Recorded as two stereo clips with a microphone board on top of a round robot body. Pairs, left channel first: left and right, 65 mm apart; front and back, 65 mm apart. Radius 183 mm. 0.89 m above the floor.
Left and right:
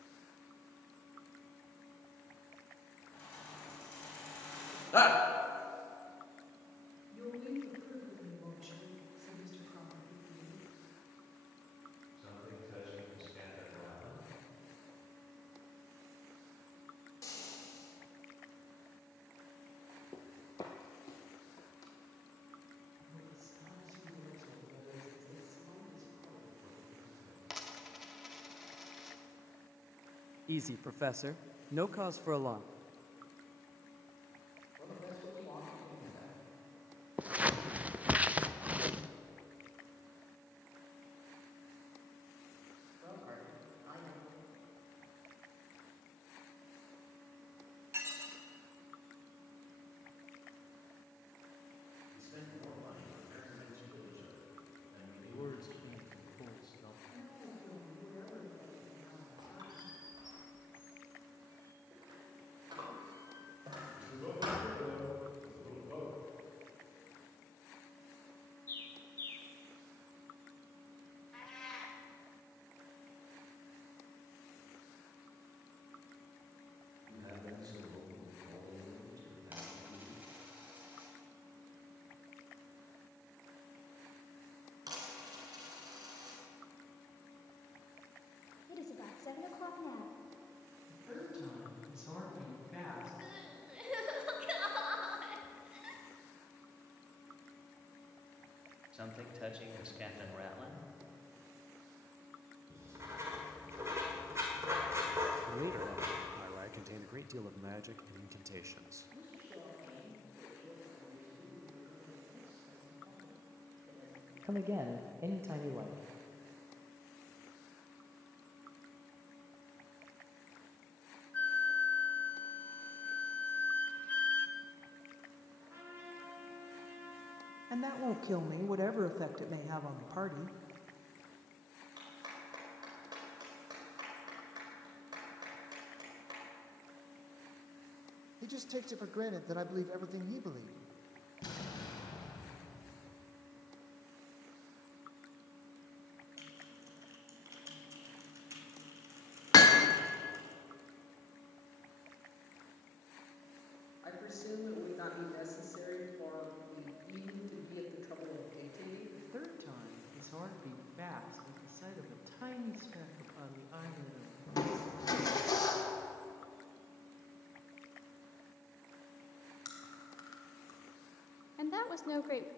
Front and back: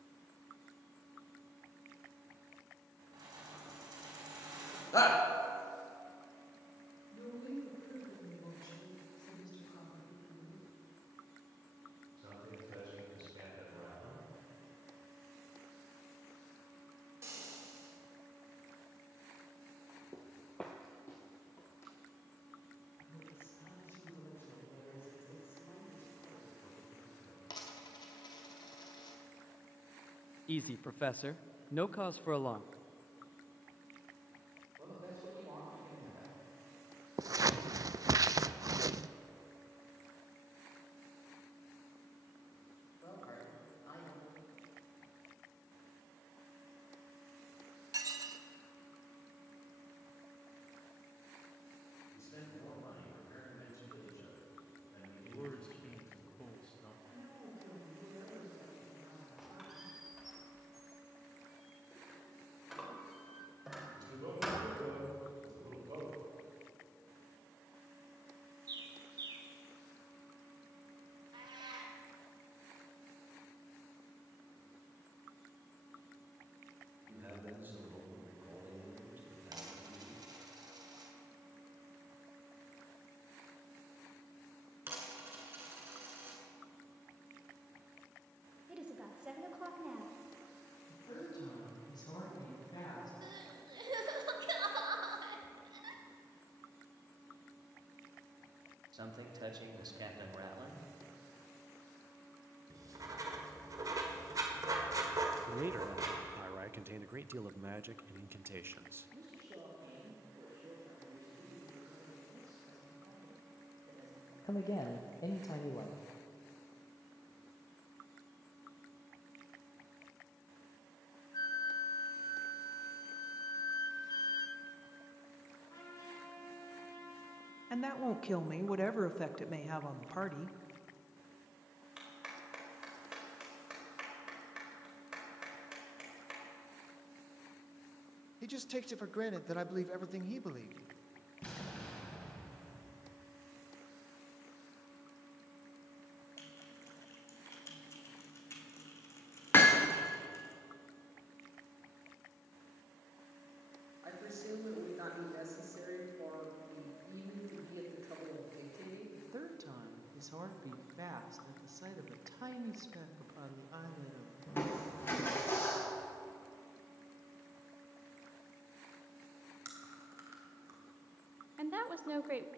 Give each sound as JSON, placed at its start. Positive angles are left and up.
{"t": 3.1, "sound": "keys jangling", "azimuth_deg": 160, "distance_m": 4.5}
{"t": 4.9, "sound": "a shout", "azimuth_deg": 35, "distance_m": 2.0}
{"t": 7.1, "sound": "a woman speaking", "azimuth_deg": -5, "distance_m": 5.5}
{"t": 12.2, "sound": "a man speaking", "azimuth_deg": -175, "distance_m": 4.5}
{"t": 17.2, "sound": "frying", "azimuth_deg": 130, "distance_m": 2.5}
{"t": 19.9, "sound": "footsteps", "azimuth_deg": -145, "distance_m": 1.0}
{"t": 23.0, "sound": "a woman speaking", "azimuth_deg": -55, "distance_m": 5.5}
{"t": 27.5, "sound": "a dropped coin", "azimuth_deg": -5, "distance_m": 0.7}
{"t": 30.5, "sound": "a man speaking", "azimuth_deg": -60, "distance_m": 0.5}
{"t": 34.8, "sound": "a woman speaking", "azimuth_deg": 135, "distance_m": 3.0}
{"t": 37.2, "sound": "scissors", "azimuth_deg": -155, "distance_m": 0.6}
{"t": 43.0, "sound": "a woman speaking", "azimuth_deg": -40, "distance_m": 4.5}
{"t": 47.9, "sound": "dishes clattering", "azimuth_deg": -145, "distance_m": 0.7}
{"t": 52.1, "sound": "a man speaking", "azimuth_deg": -45, "distance_m": 5.5}
{"t": 55.2, "sound": "a man speaking", "azimuth_deg": 75, "distance_m": 1.3}
{"t": 57.0, "sound": "a woman speaking", "azimuth_deg": 145, "distance_m": 4.5}
{"t": 59.4, "sound": "a squeak", "azimuth_deg": -95, "distance_m": 3.5}
{"t": 63.9, "sound": "a man speaking", "azimuth_deg": -165, "distance_m": 5.0}
{"t": 68.7, "sound": "a bird", "azimuth_deg": 150, "distance_m": 1.0}
{"t": 71.3, "sound": "a cat meowing", "azimuth_deg": 175, "distance_m": 1.4}
{"t": 77.1, "sound": "a man speaking", "azimuth_deg": -120, "distance_m": 4.5}
{"t": 79.5, "sound": "a dropped coin", "azimuth_deg": -160, "distance_m": 1.9}
{"t": 84.9, "sound": "a dropped coin", "azimuth_deg": -125, "distance_m": 2.5}
{"t": 88.7, "sound": "a woman speaking", "azimuth_deg": 105, "distance_m": 1.4}
{"t": 90.9, "sound": "a woman speaking", "azimuth_deg": -10, "distance_m": 6.0}
{"t": 93.2, "sound": "crying", "azimuth_deg": -165, "distance_m": 1.1}
{"t": 98.9, "sound": "a man speaking", "azimuth_deg": -165, "distance_m": 1.9}
{"t": 102.7, "sound": "writing", "azimuth_deg": -145, "distance_m": 1.5}
{"t": 105.5, "sound": "a man speaking", "azimuth_deg": -125, "distance_m": 0.6}
{"t": 109.1, "sound": "a man speaking", "azimuth_deg": -150, "distance_m": 2.5}
{"t": 114.4, "sound": "a man speaking", "azimuth_deg": -35, "distance_m": 0.9}
{"t": 121.3, "sound": "a flute", "azimuth_deg": 25, "distance_m": 0.7}
{"t": 125.6, "sound": "a trumpet", "azimuth_deg": -35, "distance_m": 3.5}
{"t": 127.7, "sound": "a woman speaking", "azimuth_deg": -80, "distance_m": 1.0}
{"t": 132.0, "sound": "a clap", "azimuth_deg": -100, "distance_m": 4.5}
{"t": 138.4, "sound": "a man speaking", "azimuth_deg": -90, "distance_m": 0.7}
{"t": 141.4, "sound": "an explosion", "azimuth_deg": 75, "distance_m": 1.6}
{"t": 146.4, "sound": "typing on a keyboard", "azimuth_deg": -45, "distance_m": 2.5}
{"t": 149.5, "sound": "hammering", "azimuth_deg": 60, "distance_m": 0.9}
{"t": 154.0, "sound": "a woman speaking", "azimuth_deg": 135, "distance_m": 2.0}
{"t": 159.2, "sound": "a woman speaking", "azimuth_deg": -145, "distance_m": 1.3}
{"t": 164.5, "sound": "crushing", "azimuth_deg": 60, "distance_m": 1.5}
{"t": 169.7, "sound": "chewing", "azimuth_deg": 125, "distance_m": 1.1}
{"t": 171.6, "sound": "a woman speaking", "azimuth_deg": 120, "distance_m": 0.7}